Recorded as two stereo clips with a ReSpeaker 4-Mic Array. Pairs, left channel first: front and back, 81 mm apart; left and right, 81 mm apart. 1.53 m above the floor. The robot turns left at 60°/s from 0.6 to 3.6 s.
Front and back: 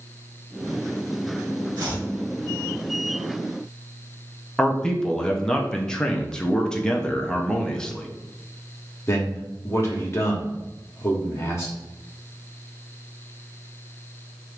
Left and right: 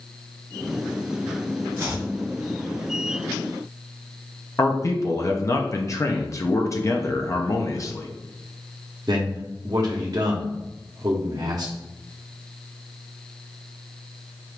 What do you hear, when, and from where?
1.8 s chopping: 145° right, 2 m; by 2.1 s 165° right, 2 m
4.6 s a man speaking: 75° left, 0.5 m
9.1 s a man speaking: 55° right, 0.8 m